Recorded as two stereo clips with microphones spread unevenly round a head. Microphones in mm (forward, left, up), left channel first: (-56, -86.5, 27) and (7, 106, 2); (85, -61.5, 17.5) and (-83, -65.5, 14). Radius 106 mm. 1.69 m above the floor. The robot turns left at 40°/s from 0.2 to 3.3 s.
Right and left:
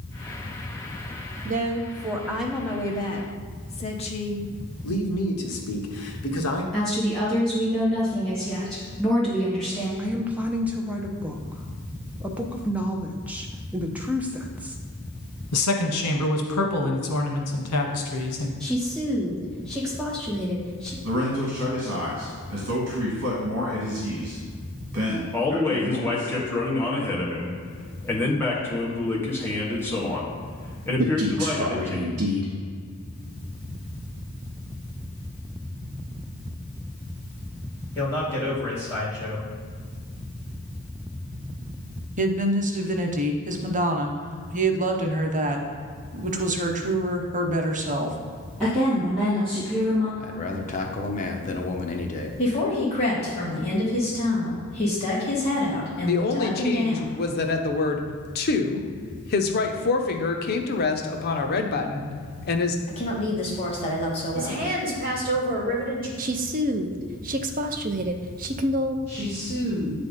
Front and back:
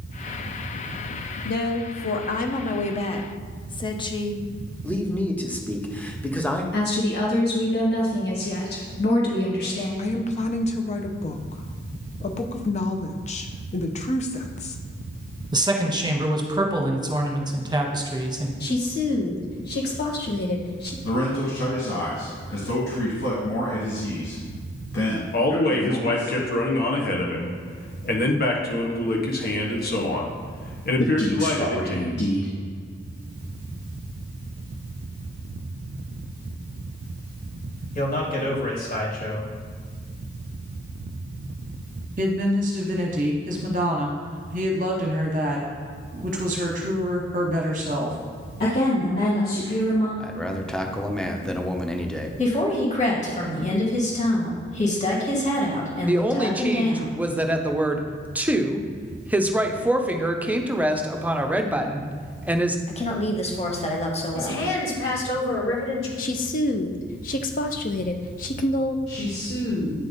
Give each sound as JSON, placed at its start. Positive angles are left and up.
{"t": 1.4, "sound": "a woman speaking", "azimuth_deg": 20, "distance_m": 0.9}
{"t": 4.8, "sound": "a man speaking", "azimuth_deg": -80, "distance_m": 1.3}
{"t": 6.7, "sound": "a woman speaking", "azimuth_deg": -20, "distance_m": 2.5}
{"t": 10.0, "sound": "a woman speaking", "azimuth_deg": -15, "distance_m": 0.7}
{"t": 15.5, "sound": "a man speaking", "azimuth_deg": -115, "distance_m": 1.3}
{"t": 18.6, "sound": "a woman speaking", "azimuth_deg": -20, "distance_m": 2.0}
{"t": 21.0, "sound": "a man speaking", "azimuth_deg": 35, "distance_m": 2.0}
{"t": 25.3, "sound": "a man speaking", "azimuth_deg": -30, "distance_m": 1.5}
{"t": 31.0, "sound": "a man speaking", "azimuth_deg": 45, "distance_m": 0.8}
{"t": 38.0, "sound": "a man speaking", "azimuth_deg": -30, "distance_m": 3.0}
{"t": 42.2, "sound": "a woman speaking", "azimuth_deg": 125, "distance_m": 0.9}
{"t": 48.6, "sound": "a woman speaking", "azimuth_deg": -20, "distance_m": 2.5}
{"t": 50.2, "sound": "a man speaking", "azimuth_deg": -80, "distance_m": 0.8}
{"t": 52.4, "sound": "a woman speaking", "azimuth_deg": -45, "distance_m": 2.5}
{"t": 56.1, "sound": "a woman speaking", "azimuth_deg": -100, "distance_m": 0.7}
{"t": 62.9, "sound": "a woman speaking", "azimuth_deg": -50, "distance_m": 1.4}
{"t": 64.3, "sound": "a woman speaking", "azimuth_deg": 20, "distance_m": 2.0}
{"t": 66.2, "sound": "a woman speaking", "azimuth_deg": 25, "distance_m": 0.6}
{"t": 69.1, "sound": "a woman speaking", "azimuth_deg": 20, "distance_m": 2.0}